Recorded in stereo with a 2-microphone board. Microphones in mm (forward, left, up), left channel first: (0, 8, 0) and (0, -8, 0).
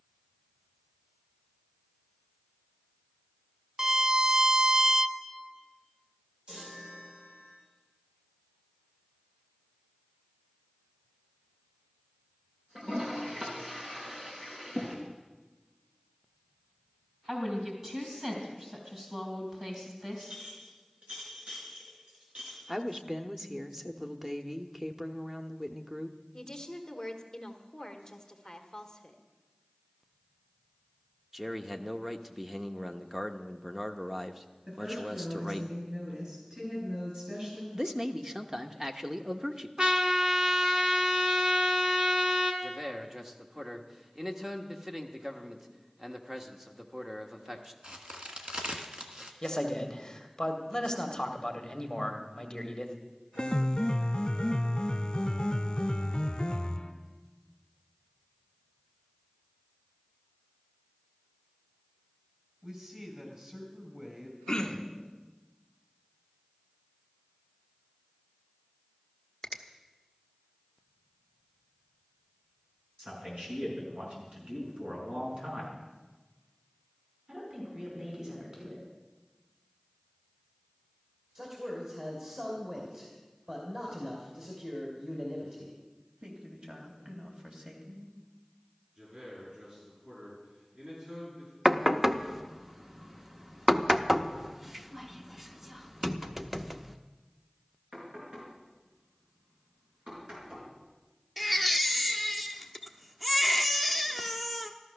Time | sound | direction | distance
3.8 | a violin | 45° right (ahead or behind) | 0.5 m
6.5 | a chime | 70° right (ahead or behind) | 6 m
12.8 | a toilet flushing | 40° right (ahead or behind) | 3.5 m
17.3 | a woman speaking | 25° right (ahead or behind) | 4 m
20.2 | a clink | 85° right | 4.5 m
22.7 | a woman speaking | 20° right (ahead or behind) | 0.9 m
26.3 | a woman speaking | 35° left (ahead or behind) | 1.3 m
31.3 | a man speaking | 15° right (ahead or behind) | 0.8 m
34.7 | a woman speaking | 45° right (ahead or behind) | 7.5 m
37.7 | a man speaking | 35° right (ahead or behind) | 0.8 m
39.8 | a trumpet | 50° right (ahead or behind) | 1.6 m
42.6 | a man speaking | 30° right (ahead or behind) | 1.2 m
47.8 | a crack | 65° right (ahead or behind) | 1.3 m
49.4 | a man speaking | 30° left (ahead or behind) | 1.7 m
53.4 | a piano | 60° left (ahead or behind) | 0.6 m
62.6 | a man speaking | 40° right (ahead or behind) | 3.5 m
64.5 | throat clearing | 35° left (ahead or behind) | 1.4 m
69.4 | a finger snap | 25° left (ahead or behind) | 0.9 m
73.0 | a man speaking | 80° right | 5 m
77.3 | a woman speaking | 60° right (ahead or behind) | 5.5 m
81.3 | a man speaking | 45° right (ahead or behind) | 2.5 m
86.2 | a man speaking | 65° right (ahead or behind) | 3 m
89.0 | a man speaking | 70° right (ahead or behind) | 6 m
91.7 | knocking | 20° right (ahead or behind) | 0.6 m
97.9 | knocking | 85° right | 5 m
101.4 | a baby crying | 5° right (ahead or behind) | 0.8 m